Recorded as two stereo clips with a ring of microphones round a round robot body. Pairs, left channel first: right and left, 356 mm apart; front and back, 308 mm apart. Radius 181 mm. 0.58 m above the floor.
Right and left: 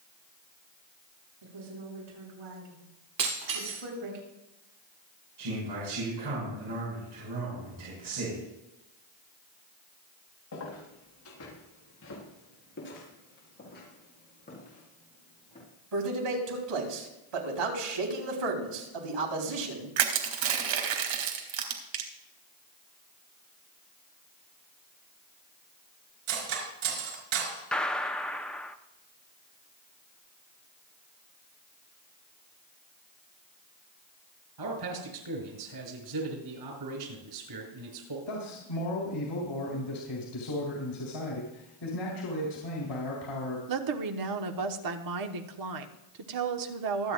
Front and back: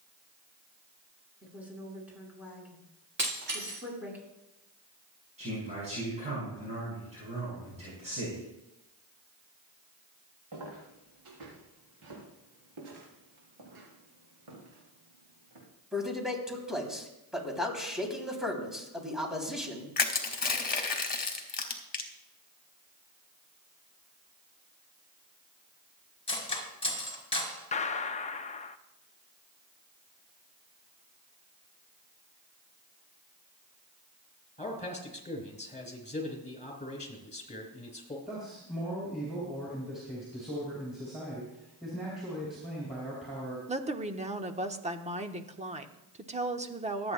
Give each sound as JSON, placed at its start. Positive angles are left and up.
{"t": 1.4, "sound": "a woman speaking", "azimuth_deg": 95, "distance_m": 8.0}
{"t": 3.2, "sound": "breaking glass", "azimuth_deg": 125, "distance_m": 6.5}
{"t": 5.4, "sound": "a man speaking", "azimuth_deg": 110, "distance_m": 5.5}
{"t": 10.5, "sound": "footsteps", "azimuth_deg": -140, "distance_m": 6.0}
{"t": 15.9, "sound": "a man speaking", "azimuth_deg": 90, "distance_m": 3.5}
{"t": 20.0, "sound": "crushing", "azimuth_deg": 60, "distance_m": 2.5}
{"t": 26.3, "sound": "cutlery clinking", "azimuth_deg": 70, "distance_m": 4.5}
{"t": 27.7, "sound": "a gunshot", "azimuth_deg": -5, "distance_m": 0.6}
{"t": 34.6, "sound": "a man speaking", "azimuth_deg": 65, "distance_m": 5.0}
{"t": 38.3, "sound": "a man speaking", "azimuth_deg": -90, "distance_m": 3.5}
{"t": 43.7, "sound": "a woman speaking", "azimuth_deg": 110, "distance_m": 1.2}